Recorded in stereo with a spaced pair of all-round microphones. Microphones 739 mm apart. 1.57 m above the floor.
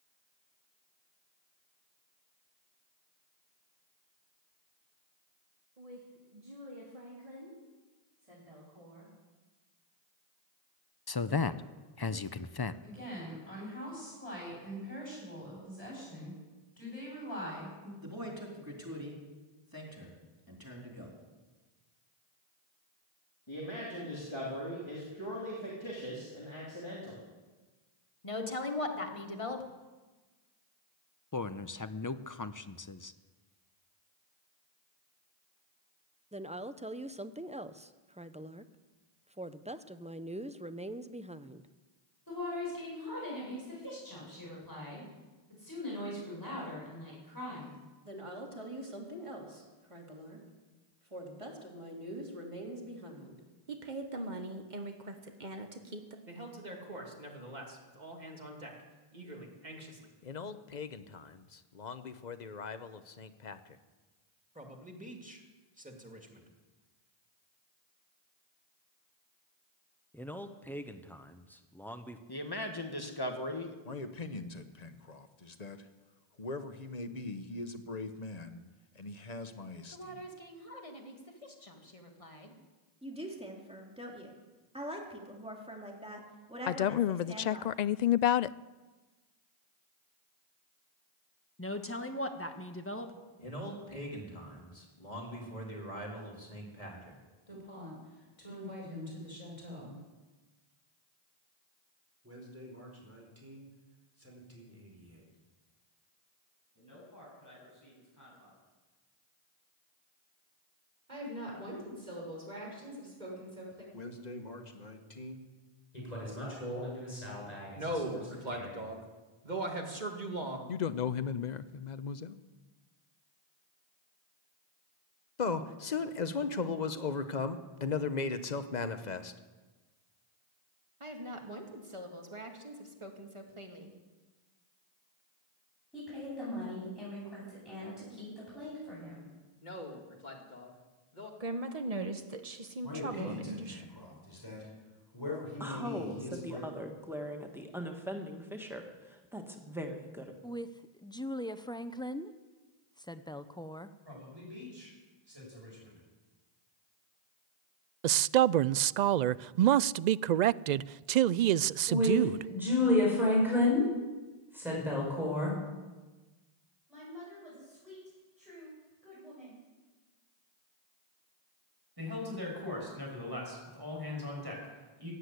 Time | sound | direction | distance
5.8 | a woman speaking | 55° right (ahead or behind) | 1.8 m
11.1 | a man speaking | 35° left (ahead or behind) | 0.6 m
12.8 | a woman speaking | 55° left (ahead or behind) | 9.5 m
18.0 | a man speaking | 30° right (ahead or behind) | 4 m
23.5 | a man speaking | 35° left (ahead or behind) | 3 m
28.2 | a woman speaking | 45° left (ahead or behind) | 1.5 m
31.3 | a woman speaking | 30° left (ahead or behind) | 0.6 m
36.3 | a woman speaking | 10° right (ahead or behind) | 0.7 m
42.3 | a woman speaking | 30° left (ahead or behind) | 7.5 m
48.0 | a woman speaking | 45° right (ahead or behind) | 3.5 m
53.7 | a woman speaking | 80° right | 1.4 m
56.3 | a man speaking | 70° right (ahead or behind) | 3 m
60.2 | a man speaking | 70° left (ahead or behind) | 1.0 m
64.5 | a man speaking | 10° right (ahead or behind) | 2.5 m
70.1 | a man speaking | 5° left (ahead or behind) | 0.9 m
72.3 | a man speaking | 30° left (ahead or behind) | 1.5 m
73.8 | a man speaking | 60° left (ahead or behind) | 1.2 m
79.9 | a woman speaking | 50° left (ahead or behind) | 2.5 m
83.0 | a woman speaking | 10° right (ahead or behind) | 3 m
86.7 | a woman speaking | 70° left (ahead or behind) | 0.6 m
91.6 | a woman speaking | 15° left (ahead or behind) | 1.4 m
93.4 | a man speaking | 55° left (ahead or behind) | 4 m
97.5 | a woman speaking | 45° left (ahead or behind) | 7 m
102.2 | a man speaking | 20° right (ahead or behind) | 4.5 m
106.8 | a man speaking | 25° left (ahead or behind) | 10 m
111.1 | a woman speaking | 80° right | 6 m
113.9 | a man speaking | 65° left (ahead or behind) | 2 m
115.9 | a man speaking | 65° left (ahead or behind) | 8 m
117.8 | a man speaking | 80° right | 2.5 m
120.7 | a man speaking | 70° left (ahead or behind) | 0.8 m
125.4 | a man speaking | 70° left (ahead or behind) | 1.1 m
131.0 | a woman speaking | 40° right (ahead or behind) | 2 m
135.9 | a woman speaking | 5° left (ahead or behind) | 10 m
139.6 | a man speaking | 85° left | 2.5 m
141.4 | a woman speaking | 55° right (ahead or behind) | 1.1 m
142.8 | a man speaking | 30° left (ahead or behind) | 5 m
145.6 | a woman speaking | 5° right (ahead or behind) | 1.8 m
150.4 | a woman speaking | 5° left (ahead or behind) | 0.7 m
154.1 | a man speaking | 35° right (ahead or behind) | 7.5 m
158.0 | a man speaking | 70° right (ahead or behind) | 0.5 m
161.9 | a woman speaking | 5° right (ahead or behind) | 6 m
166.9 | a woman speaking | centre (ahead or behind) | 8 m
172.0 | a man speaking | 30° right (ahead or behind) | 6 m